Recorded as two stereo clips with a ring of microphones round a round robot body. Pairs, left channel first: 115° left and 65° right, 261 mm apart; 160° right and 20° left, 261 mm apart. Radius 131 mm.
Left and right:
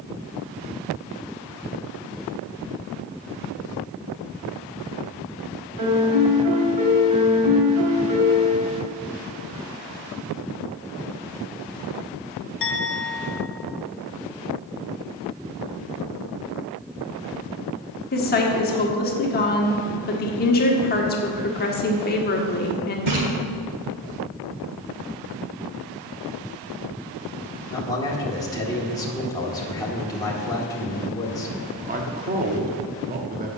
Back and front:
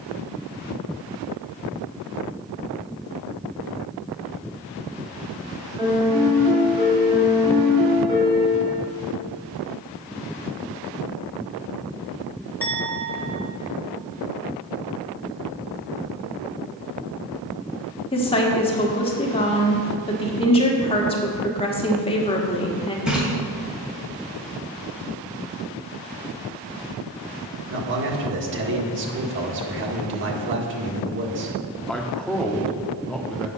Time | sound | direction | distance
5.8 | a piano | 50° right | 1.7 m
12.6 | a clink | 120° left | 0.9 m
18.1 | a woman speaking | 145° left | 1.4 m
23.1 | a splash | 65° right | 2.5 m
27.7 | a man speaking | 40° left | 1.4 m
31.9 | a man speaking | 75° right | 1.0 m